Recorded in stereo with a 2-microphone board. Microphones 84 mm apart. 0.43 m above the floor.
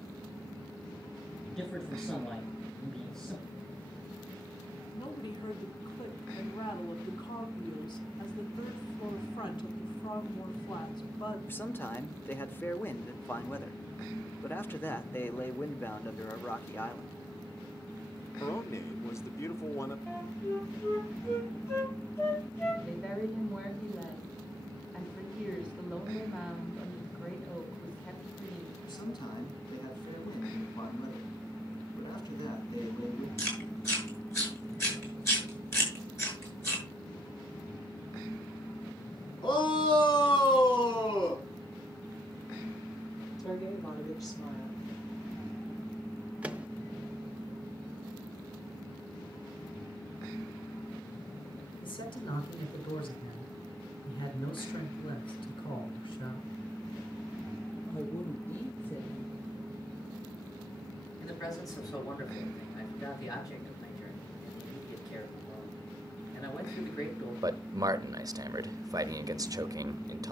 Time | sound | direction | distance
1.5 | a man speaking | 10° left (ahead or behind) | 3.5 m
4.9 | a woman speaking | 60° left (ahead or behind) | 3.5 m
11.5 | a man speaking | 25° left (ahead or behind) | 1.0 m
18.4 | a man speaking | 35° left (ahead or behind) | 0.9 m
20.1 | a flute | 30° left (ahead or behind) | 3.5 m
22.9 | a woman speaking | 15° left (ahead or behind) | 3 m
28.9 | a man speaking | 60° left (ahead or behind) | 5 m
33.4 | chewing | 30° left (ahead or behind) | 6.5 m
39.4 | a shout | 65° left (ahead or behind) | 5.5 m
43.4 | a woman speaking | 45° left (ahead or behind) | 8.5 m
46.4 | a microwave | 15° right (ahead or behind) | 0.8 m
51.8 | a man speaking | 75° left (ahead or behind) | 5 m
57.9 | a woman speaking | 25° left (ahead or behind) | 8.5 m
61.2 | a man speaking | 45° left (ahead or behind) | 7.5 m
67.4 | a man speaking | 45° right (ahead or behind) | 1.0 m